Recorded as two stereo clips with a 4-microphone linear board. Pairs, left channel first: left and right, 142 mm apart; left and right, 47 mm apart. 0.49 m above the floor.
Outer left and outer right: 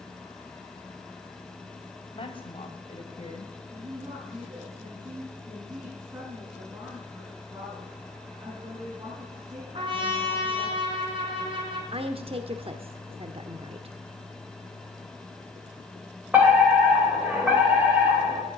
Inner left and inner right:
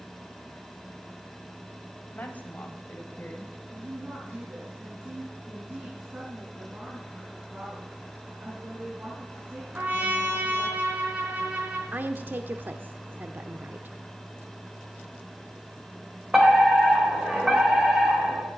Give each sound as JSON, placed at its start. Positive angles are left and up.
{"t": 2.1, "sound": "a woman speaking", "side_deg": 35, "distance_m": 2.5}
{"t": 3.7, "sound": "a woman speaking", "side_deg": -30, "distance_m": 5.5}
{"t": 9.8, "sound": "a trumpet", "side_deg": -35, "distance_m": 3.0}
{"t": 11.9, "sound": "a woman speaking", "side_deg": -40, "distance_m": 0.9}
{"t": 16.3, "sound": "a fire alarm", "side_deg": -10, "distance_m": 3.5}